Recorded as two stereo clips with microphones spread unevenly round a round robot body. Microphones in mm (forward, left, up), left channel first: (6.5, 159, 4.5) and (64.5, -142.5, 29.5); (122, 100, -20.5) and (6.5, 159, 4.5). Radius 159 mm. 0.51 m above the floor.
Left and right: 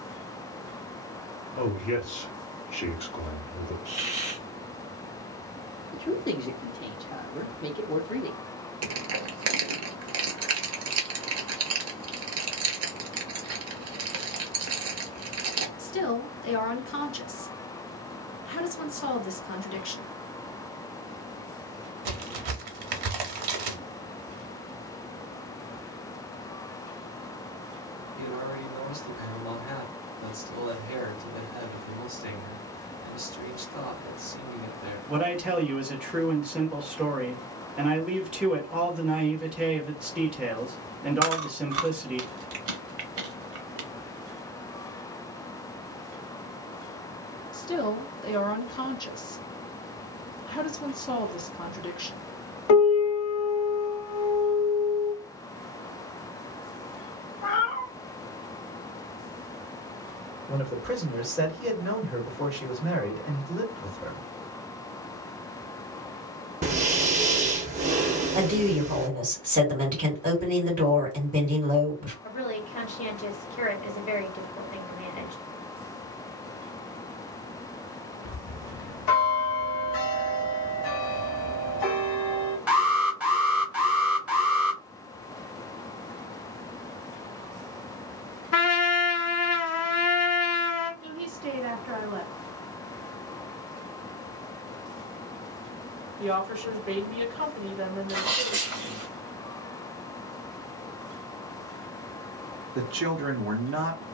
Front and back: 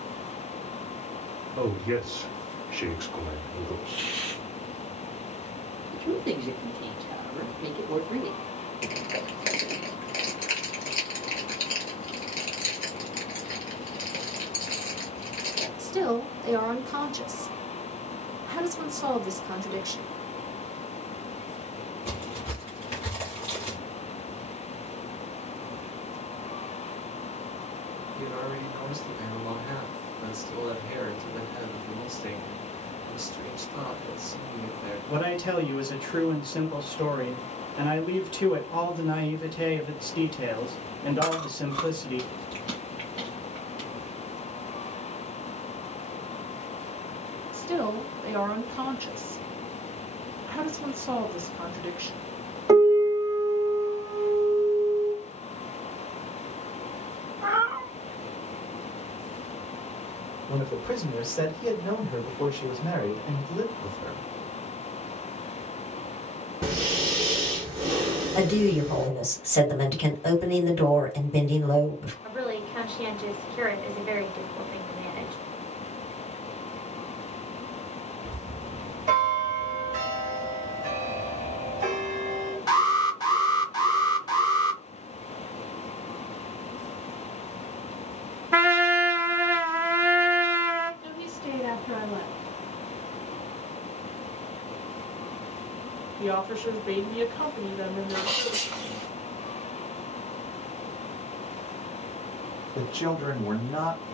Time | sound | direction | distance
1.6 | a man speaking | 125° left | 1.1 m
3.9 | a hiss | 160° right | 0.7 m
5.9 | a man speaking | 145° left | 0.7 m
8.8 | crushing | 35° right | 0.7 m
15.8 | a woman speaking | 85° left | 0.9 m
22.1 | a crack | 100° right | 0.7 m
28.2 | a man speaking | 25° left | 2 m
35.1 | a man speaking | 10° left | 1.3 m
41.2 | chewing | 130° right | 0.7 m
47.5 | a woman speaking | 80° left | 0.7 m
52.7 | a piano | 85° left | 0.7 m
57.4 | a cat meowing | 95° left | 0.7 m
60.5 | a man speaking | 15° left | 1.9 m
66.6 | breathing | 140° right | 0.5 m
68.3 | a woman speaking | 15° right | 2 m
72.2 | a woman speaking | 60° left | 1.3 m
78.2 | a bell | 130° left | 0.7 m
82.7 | an alarm | 10° left | 1.0 m
88.5 | a trumpet | 75° left | 0.8 m
91.0 | a woman speaking | 45° right | 1.4 m
96.2 | a woman speaking | 10° right | 2.0 m
98.1 | a sneeze | 95° right | 1.4 m
102.8 | a man speaking | 40° right | 0.9 m